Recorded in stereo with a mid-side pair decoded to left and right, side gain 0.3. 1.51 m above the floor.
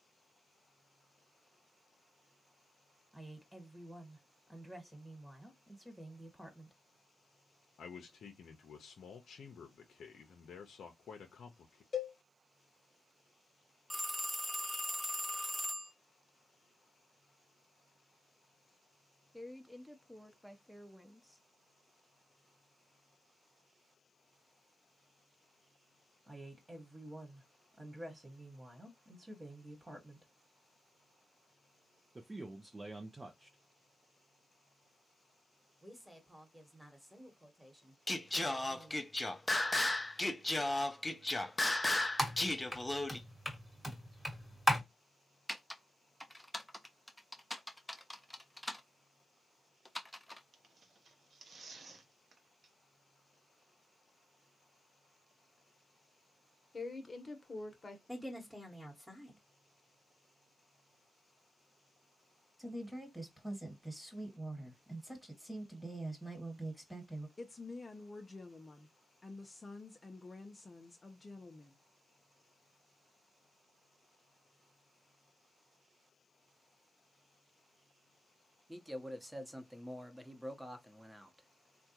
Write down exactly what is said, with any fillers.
I ate every one, undressing meanwhile and surveying the apartment. I was taken into a small chamber of the cave and there saw quite a complicated... Carried into port by fair winds. I ate every one, undressing meanwhile and surveying the apartment. The fields lay untouched. We say Paul gives not a single quotation. Good job, good job. Good job, good job. G-double-O-D. Carried into port by... They didn't stay on the outside. So they drank this pleasant, this sweet water, and such it seemed to be as might well be expected. Its men were gentlemen, and the sons and grandsons of gentlemen. Nitya would have said something more, but he broke off and went out.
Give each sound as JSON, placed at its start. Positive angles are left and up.
{"t": 3.1, "sound": "a woman speaking", "azimuth_deg": -15, "distance_m": 1.5}
{"t": 7.8, "sound": "a man speaking", "azimuth_deg": 70, "distance_m": 0.6}
{"t": 11.9, "sound": "a cowbell", "azimuth_deg": 45, "distance_m": 0.6}
{"t": 13.9, "sound": "a phone ringing", "azimuth_deg": -20, "distance_m": 1.3}
{"t": 19.3, "sound": "a woman speaking", "azimuth_deg": -5, "distance_m": 0.8}
{"t": 26.3, "sound": "a woman speaking", "azimuth_deg": -30, "distance_m": 1.3}
{"t": 32.1, "sound": "a man speaking", "azimuth_deg": -35, "distance_m": 0.5}
{"t": 35.8, "sound": "a woman speaking", "azimuth_deg": -10, "distance_m": 1.3}
{"t": 38.1, "sound": "singing", "azimuth_deg": 10, "distance_m": 0.6}
{"t": 42.2, "sound": "typing on a keyboard", "azimuth_deg": -5, "distance_m": 1.3}
{"t": 45.5, "sound": "typing on a keyboard", "azimuth_deg": 0, "distance_m": 0.7}
{"t": 50.5, "sound": "tearing paper", "azimuth_deg": -65, "distance_m": 0.7}
{"t": 56.7, "sound": "a woman speaking", "azimuth_deg": 35, "distance_m": 1.0}
{"t": 58.1, "sound": "a woman speaking", "azimuth_deg": -15, "distance_m": 1.2}
{"t": 62.6, "sound": "a woman speaking", "azimuth_deg": -10, "distance_m": 1.5}
{"t": 67.4, "sound": "a woman speaking", "azimuth_deg": 30, "distance_m": 0.6}
{"t": 78.7, "sound": "a man speaking", "azimuth_deg": -10, "distance_m": 1.0}